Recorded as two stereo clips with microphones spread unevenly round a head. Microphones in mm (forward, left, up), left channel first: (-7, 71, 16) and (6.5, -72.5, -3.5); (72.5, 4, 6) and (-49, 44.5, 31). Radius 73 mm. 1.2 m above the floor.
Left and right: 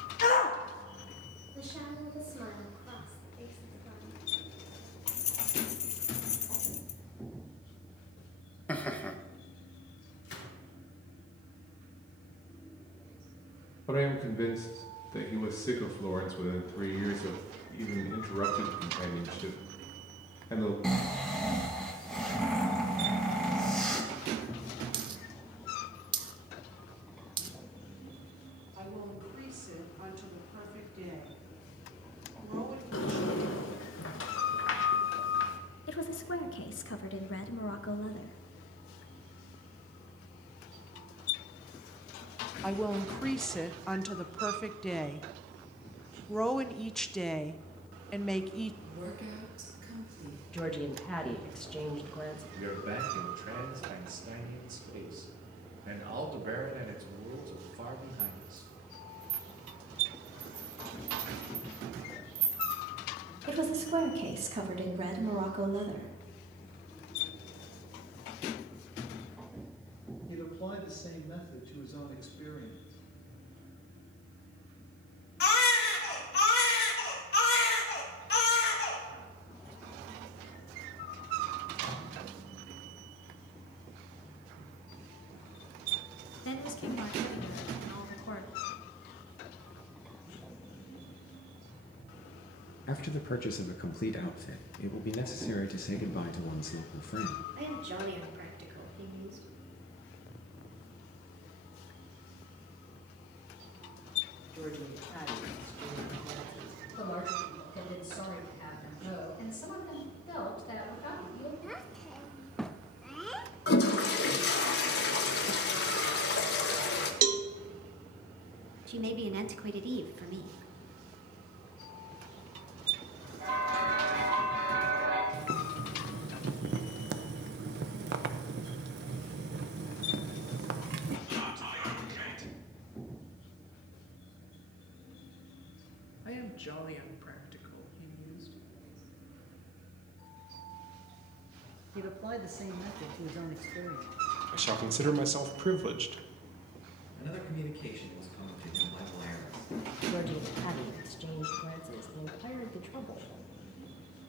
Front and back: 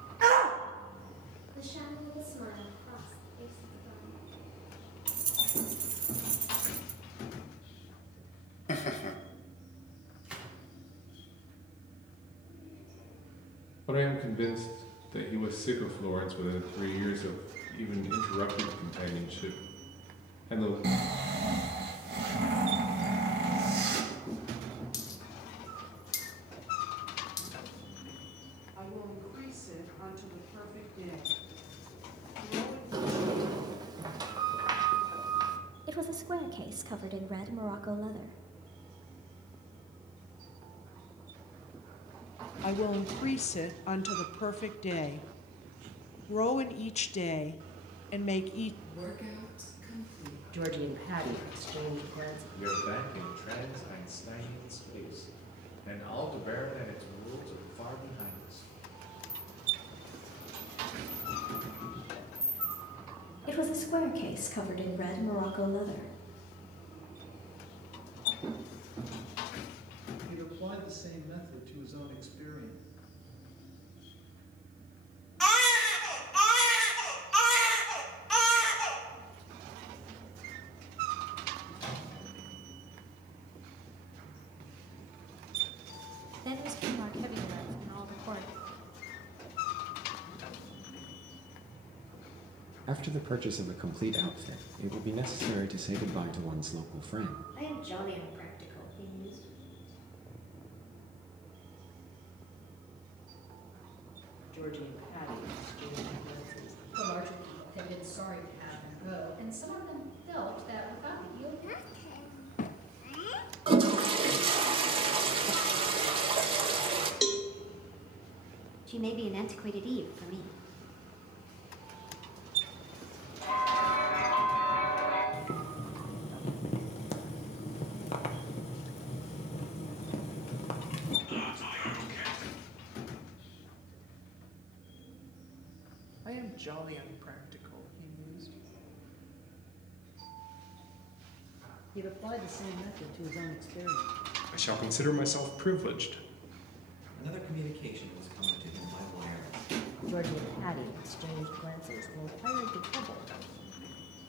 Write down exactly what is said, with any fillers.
The shadow of a smile crossed the face of the body. But I am convinced that he was sick of Florence within three years of even interrupted companionship, and the I will increase it unto the perfect day. It was a square case covered in red Morocco leather. I will increase it unto the perfect day. Grow in each day, and make each workout complete. Georgie and Patty exchanged glances. We are back in trans-Einsteinian space, and Aldebaran and its worlds are far behind us. It was a square case covered in red Morocco leather. He'd applied the same method to his own experience. Then it was too much heavier and all recorded. After the purchase of a complete outfit, it will be necessary to say goodbye to one's local friend. I am Johnny Unpractical, he used. Georgie and Patty exchanged glances. The larger people had been sorry to have them go, and some of them felt that without you, she may be an antiquated Eve for me. I am jolly unpractical, he mused. He'd applied the same method to his own experience. I shall consider myself privileged. Another communication was coming to him by wireless. Georgie and Patty exchanged glances and inquired the trouble.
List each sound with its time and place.
0.2 s a shout: 140° left, 0.6 m
1.5 s a woman speaking: 165° right, 6 m
5.1 s keys jangling: 120° left, 0.7 m
8.7 s laughter: 15° left, 1.1 m
10.2 s a gunshot: 75° left, 2.5 m
13.9 s a man speaking: 25° left, 1.1 m
20.8 s snoring: 175° right, 1.4 m
24.9 s a dropped coin: 75° right, 0.6 m
28.8 s a woman speaking: 125° right, 3.5 m
32.9 s a sliding door: 100° left, 0.8 m
35.9 s a woman speaking: 100° left, 1.0 m
42.6 s a woman speaking: 5° left, 0.5 m
48.8 s a woman speaking: 115° right, 1.9 m
50.5 s a woman speaking: 175° right, 1.4 m
52.5 s a man speaking: 60° right, 1.5 m
58.2 s a rattle: 105° right, 2.5 m
63.5 s a woman speaking: 40° right, 2 m
70.3 s a man speaking: 160° left, 5 m
75.4 s a baby crying: 70° left, 2.0 m
81.8 s a microwave: 80° right, 3 m
86.5 s a woman speaking: 100° left, 1.1 m
92.9 s a man speaking: 105° left, 0.7 m
97.5 s a woman speaking: 95° right, 3 m
104.5 s a woman speaking: 15° left, 2.5 m
107.0 s a woman speaking: 155° left, 5 m
111.6 s a child speaking: 5° left, 0.5 m
113.7 s a toilet flushing: 110° left, 1.0 m
117.2 s a cowbell: 120° right, 0.8 m
118.9 s a woman speaking: 105° right, 1.1 m
123.4 s a bell: 70° right, 2.5 m
125.3 s boiling: 65° right, 0.7 m
131.3 s whispering: 20° right, 1.7 m
136.2 s a woman speaking: 100° left, 1.4 m
141.9 s a man speaking: 75° right, 0.8 m
144.5 s a man speaking: 30° right, 1.0 m
147.2 s a man speaking: 120° left, 5.5 m
150.1 s a woman speaking: 40° left, 1.1 m